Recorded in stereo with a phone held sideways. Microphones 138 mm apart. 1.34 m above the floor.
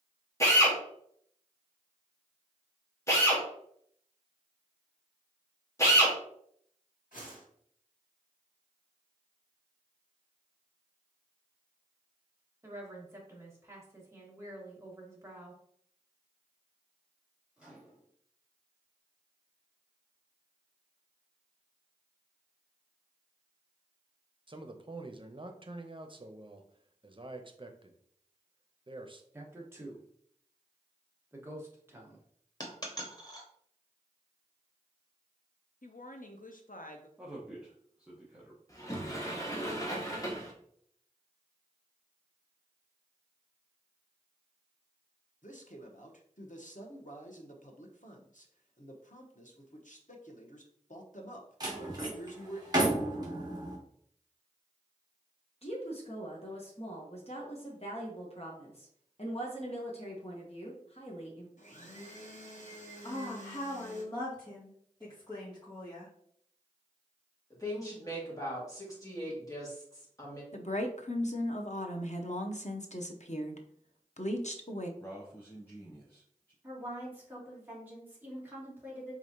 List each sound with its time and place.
0.4 s a drill: 20° left (ahead or behind), 1.9 m
7.1 s a whoosh: 80° left, 1.7 m
12.6 s a woman speaking: 20° right (ahead or behind), 1.4 m
17.6 s a microwave: 10° right (ahead or behind), 2.5 m
24.5 s a man speaking: 35° right (ahead or behind), 0.6 m
29.3 s a man speaking: 15° right (ahead or behind), 1.2 m
32.6 s a dropped coin: 30° left (ahead or behind), 1.0 m
35.8 s a woman speaking: 75° left (ahead or behind), 0.6 m
37.2 s a man speaking: 5° right (ahead or behind), 1.0 m
38.7 s a sliding door: 25° left (ahead or behind), 1.0 m
45.4 s a man speaking: 65° left (ahead or behind), 0.9 m
51.6 s a door slam: 30° right (ahead or behind), 1.4 m
55.6 s a woman speaking: 45° left (ahead or behind), 0.9 m
61.6 s a blender: 65° left (ahead or behind), 1.0 m
63.0 s a woman speaking: 25° left (ahead or behind), 2 m
67.5 s a woman speaking: 25° left (ahead or behind), 2.0 m
70.5 s a woman speaking: 55° left (ahead or behind), 0.6 m
75.0 s a man speaking: 15° left (ahead or behind), 0.8 m
76.6 s a woman speaking: 15° right (ahead or behind), 2.5 m